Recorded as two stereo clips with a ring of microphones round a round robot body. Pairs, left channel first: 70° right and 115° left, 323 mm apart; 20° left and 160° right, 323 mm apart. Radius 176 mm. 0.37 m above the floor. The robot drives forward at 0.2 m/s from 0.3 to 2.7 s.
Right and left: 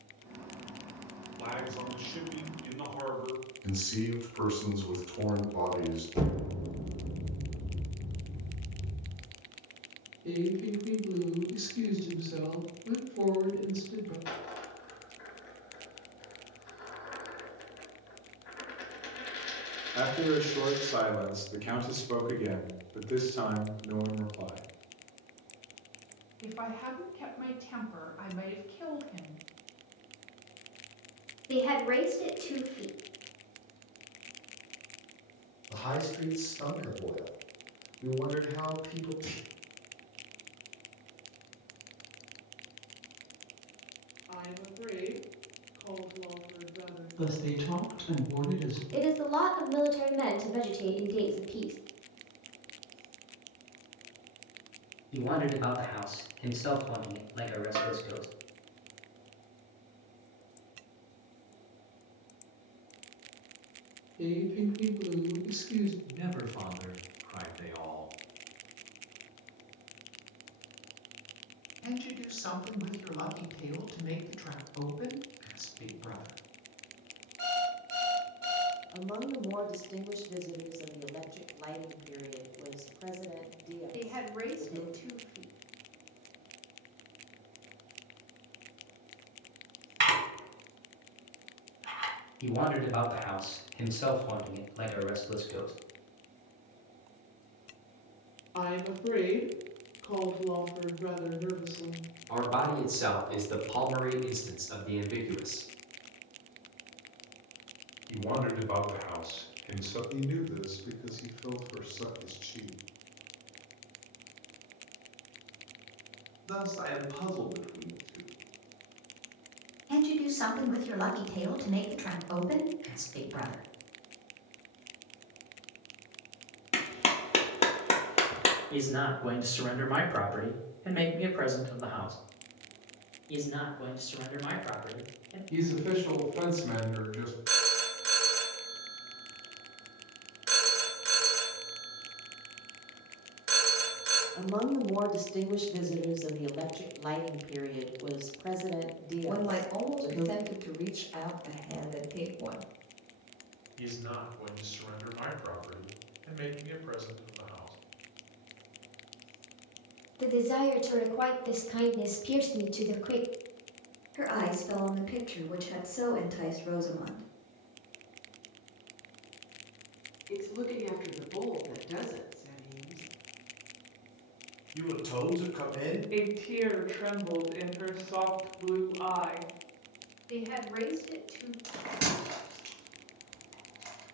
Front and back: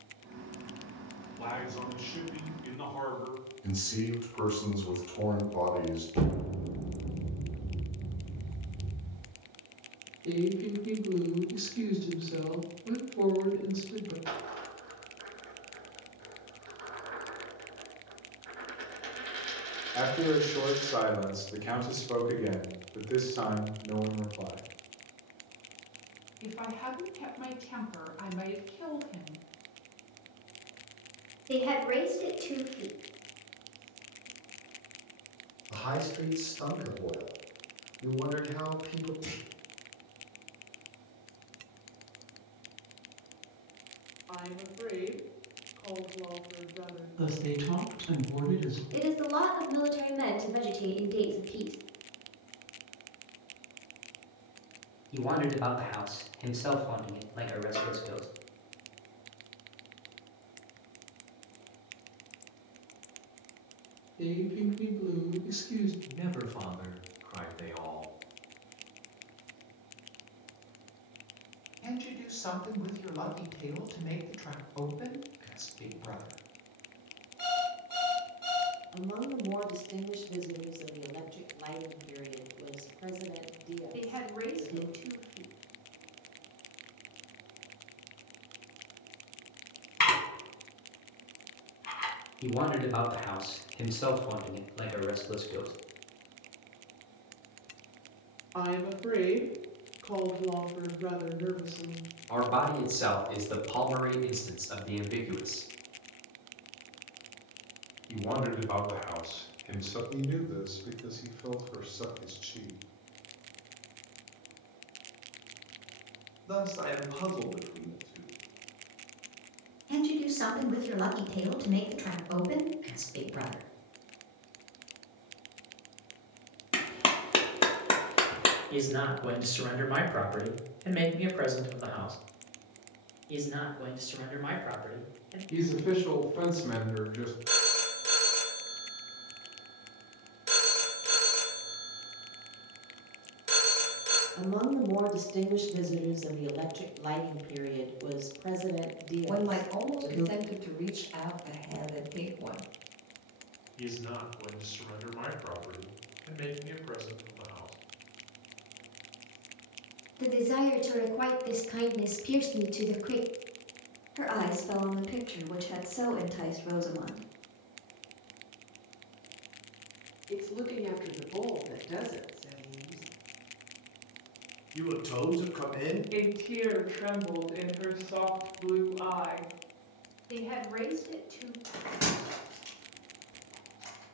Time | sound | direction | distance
1.4 | a man speaking | 95° left | 1.5 m
3.6 | a man speaking | 105° left | 2.0 m
6.2 | an explosion | 175° left | 1.0 m
10.2 | a woman speaking | 165° left | 1.4 m
14.2 | a dropped coin | 120° right | 0.9 m
19.9 | a man speaking | 140° left | 0.9 m
26.4 | a woman speaking | straight ahead | 0.9 m
31.5 | a woman speaking | 125° right | 1.5 m
35.7 | a man speaking | 145° right | 1.7 m
39.2 | a clunk | 85° left | 1.8 m
44.3 | a woman speaking | 75° right | 1.0 m
47.2 | a woman speaking | 120° right | 1.3 m
48.9 | a woman speaking | 155° right | 1.2 m
55.1 | a man speaking | 65° right | 1.1 m
57.8 | a snare drum | 95° left | 0.5 m
64.2 | a woman speaking | 135° left | 1.4 m
66.0 | a man speaking | 125° left | 1.2 m
71.8 | a woman speaking | 55° right | 1.0 m
77.4 | an alarm clock | 130° left | 1.8 m
78.9 | a woman speaking | straight behind | 0.9 m
83.9 | a woman speaking | 175° left | 1.0 m
90.0 | a camera shutter | 75° left | 1.1 m
92.4 | a man speaking | 35° right | 1.0 m
98.5 | a woman speaking | 85° right | 0.8 m
102.3 | a man speaking | 125° left | 1.4 m
108.1 | a man speaking | 95° left | 1.1 m
110.1 | a man speaking | 100° right | 0.9 m
116.5 | a man speaking | 130° left | 1.3 m
119.9 | a woman speaking | 155° left | 1.8 m
126.7 | a clap | 25° right | 0.6 m
128.7 | a man speaking | 170° right | 1.3 m
133.3 | a man speaking | 120° right | 1.0 m
135.5 | a man speaking | 65° left | 1.1 m
137.5 | a phone ringing | 140° left | 0.6 m
144.3 | a woman speaking | 165° right | 0.9 m
149.3 | a woman speaking | 165° right | 1.2 m
153.8 | a man speaking | 75° left | 1.0 m
160.2 | a woman speaking | 10° right | 0.8 m
164.2 | a woman speaking | 35° right | 0.9 m
170.3 | a woman speaking | 45° right | 1.3 m
174.7 | a man speaking | 20° right | 1.1 m
176.1 | a woman speaking | 140° left | 1.2 m
180.3 | a woman speaking | 105° left | 1.8 m
181.6 | a bell | 120° left | 1.8 m